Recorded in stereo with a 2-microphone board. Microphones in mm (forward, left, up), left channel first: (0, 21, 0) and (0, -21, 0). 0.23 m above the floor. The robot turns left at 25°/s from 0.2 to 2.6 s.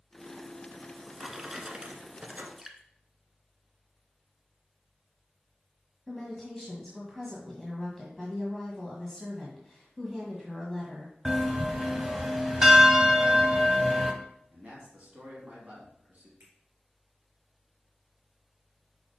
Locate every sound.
0.8 s a drawer: 5° left, 0.7 m; by 2.5 s 35° right, 0.7 m
2.6 s dripping: 10° right (ahead or behind), 0.7 m
6.1 s a woman speaking: 5° left (ahead or behind), 1.4 m
11.2 s a bell: 15° right (ahead or behind), 0.8 m
14.5 s a man speaking: 40° right (ahead or behind), 2.5 m
16.4 s a finger snap: 45° right (ahead or behind), 3.5 m